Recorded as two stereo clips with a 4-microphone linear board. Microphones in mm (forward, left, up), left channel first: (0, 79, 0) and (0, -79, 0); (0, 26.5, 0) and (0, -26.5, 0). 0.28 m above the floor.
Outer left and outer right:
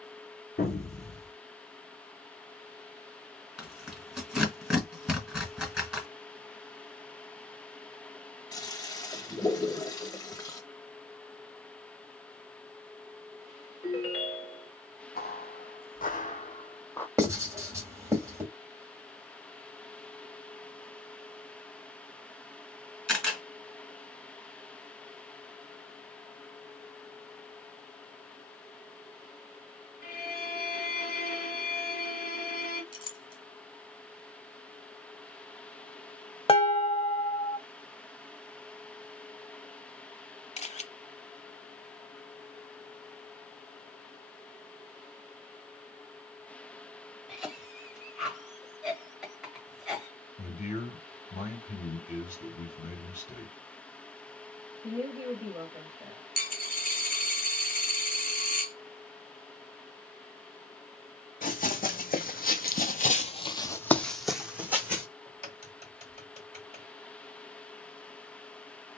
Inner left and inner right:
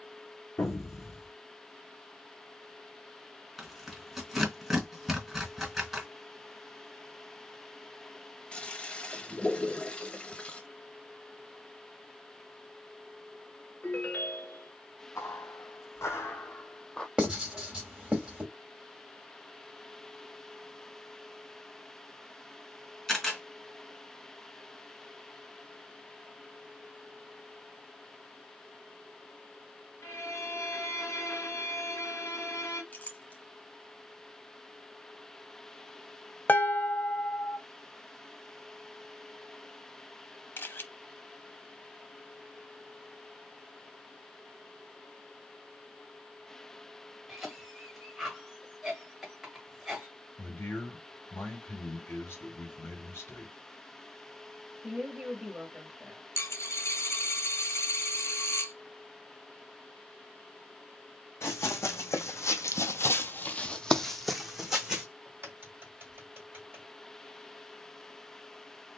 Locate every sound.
0.6 s an explosion: 85° left, 0.8 m
3.6 s tearing paper: 5° right (ahead or behind), 1.6 m
8.5 s a toilet flushing: 25° left (ahead or behind), 0.7 m
13.8 s a ringtone: 35° left (ahead or behind), 1.6 m
15.2 s footsteps: 80° left, 1.3 m; by 17.1 s 10° left (ahead or behind), 0.5 m
17.2 s writing: 20° right (ahead or behind), 1.8 m
23.1 s a camera shutter: 5° left (ahead or behind), 1.9 m
30.0 s a violin: 70° left (ahead or behind), 1.3 m
32.9 s a clink: 30° left (ahead or behind), 1.1 m
36.5 s dishes clattering: 35° left (ahead or behind), 0.9 m
40.6 s a camera shutter: 45° left (ahead or behind), 0.6 m
47.3 s a cough: 5° right (ahead or behind), 1.6 m
50.4 s a man speaking: 45° left (ahead or behind), 2.0 m
54.8 s a woman speaking: 20° right (ahead or behind), 0.9 m
56.4 s a dropped coin: 65° left (ahead or behind), 0.7 m
61.4 s running footsteps: 60° left (ahead or behind), 1.1 m; by 65.0 s 15° right (ahead or behind), 1.0 m
65.2 s a crack: 40° right (ahead or behind), 2.0 m